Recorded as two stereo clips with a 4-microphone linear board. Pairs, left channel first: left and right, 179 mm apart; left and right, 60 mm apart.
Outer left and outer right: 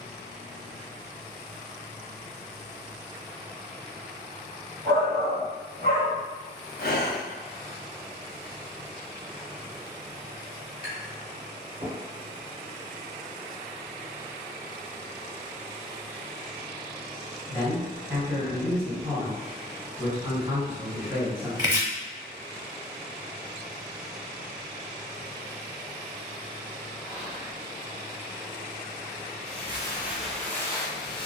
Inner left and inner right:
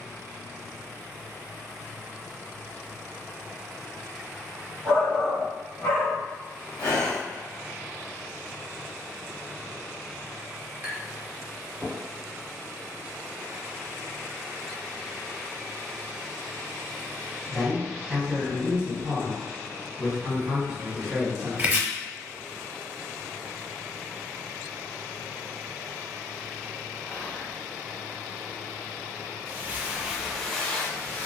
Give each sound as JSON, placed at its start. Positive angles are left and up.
{"t": 4.8, "sound": "a shout", "side_deg": 25, "distance_m": 1.6}
{"t": 6.8, "sound": "breathing", "side_deg": 60, "distance_m": 0.6}
{"t": 10.8, "sound": "tapping", "side_deg": -30, "distance_m": 1.0}
{"t": 17.5, "sound": "a man speaking", "side_deg": -15, "distance_m": 1.8}
{"t": 21.6, "sound": "chopping", "side_deg": -25, "distance_m": 0.8}
{"t": 27.0, "sound": "whispering", "side_deg": -5, "distance_m": 0.9}
{"t": 29.5, "sound": "footsteps", "side_deg": -40, "distance_m": 0.6}